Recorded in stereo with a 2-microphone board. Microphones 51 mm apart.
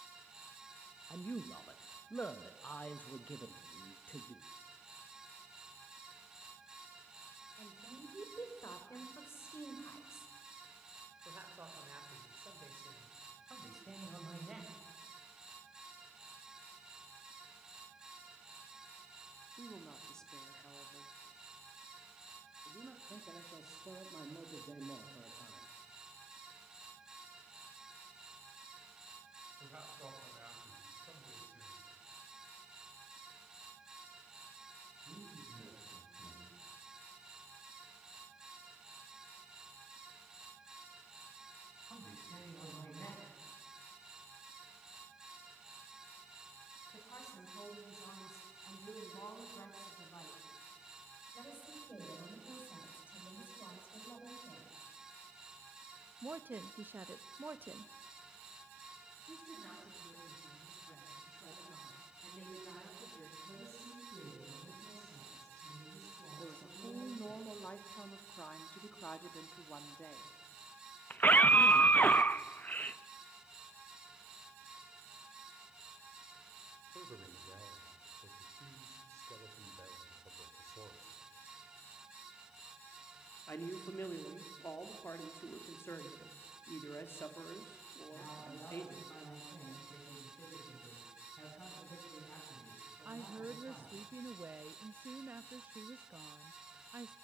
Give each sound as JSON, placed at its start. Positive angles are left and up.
{"t": 1.1, "sound": "a man speaking", "side_deg": 35, "distance_m": 0.9}
{"t": 7.6, "sound": "a woman speaking", "side_deg": 55, "distance_m": 3.5}
{"t": 11.2, "sound": "a man speaking", "side_deg": -40, "distance_m": 4.0}
{"t": 13.5, "sound": "a man speaking", "side_deg": -5, "distance_m": 5.5}
{"t": 19.6, "sound": "a woman speaking", "side_deg": 10, "distance_m": 1.9}
{"t": 22.6, "sound": "a man speaking", "side_deg": -10, "distance_m": 1.7}
{"t": 29.6, "sound": "a man speaking", "side_deg": -30, "distance_m": 5.0}
{"t": 35.0, "sound": "a man speaking", "side_deg": 10, "distance_m": 9.5}
{"t": 41.9, "sound": "a man speaking", "side_deg": 50, "distance_m": 8.5}
{"t": 46.9, "sound": "a woman speaking", "side_deg": 85, "distance_m": 6.0}
{"t": 51.3, "sound": "a woman speaking", "side_deg": 40, "distance_m": 7.0}
{"t": 56.2, "sound": "a woman speaking", "side_deg": -40, "distance_m": 0.8}
{"t": 59.3, "sound": "a woman speaking", "side_deg": 5, "distance_m": 9.0}
{"t": 63.5, "sound": "a woman speaking", "side_deg": -80, "distance_m": 7.0}
{"t": 66.4, "sound": "a woman speaking", "side_deg": 25, "distance_m": 1.7}
{"t": 71.1, "sound": "a scream", "side_deg": 35, "distance_m": 0.7}
{"t": 77.0, "sound": "a man speaking", "side_deg": -80, "distance_m": 2.5}
{"t": 83.5, "sound": "a man speaking", "side_deg": 50, "distance_m": 2.0}
{"t": 88.1, "sound": "a man speaking", "side_deg": 35, "distance_m": 8.5}
{"t": 93.0, "sound": "a woman speaking", "side_deg": -40, "distance_m": 0.6}